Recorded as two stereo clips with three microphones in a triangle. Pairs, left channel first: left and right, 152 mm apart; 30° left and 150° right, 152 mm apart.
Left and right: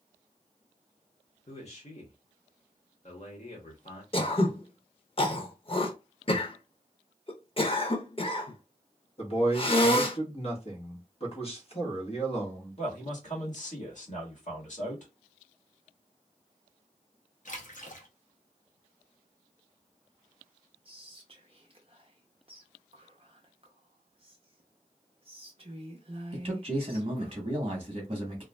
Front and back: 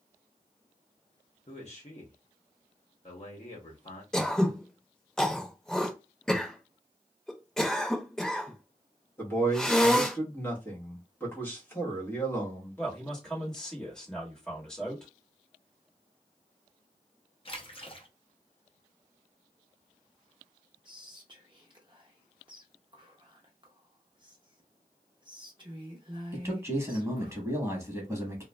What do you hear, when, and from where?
1.5 s a man speaking: 60° left, 0.8 m
4.1 s throat clearing: 115° left, 0.5 m
9.2 s a man speaking: 100° left, 1.2 m
12.8 s a man speaking: 115° left, 1.4 m
17.4 s a splash: 75° left, 0.6 m
20.9 s whispering: 110° right, 0.5 m
26.3 s a man speaking: 90° right, 1.0 m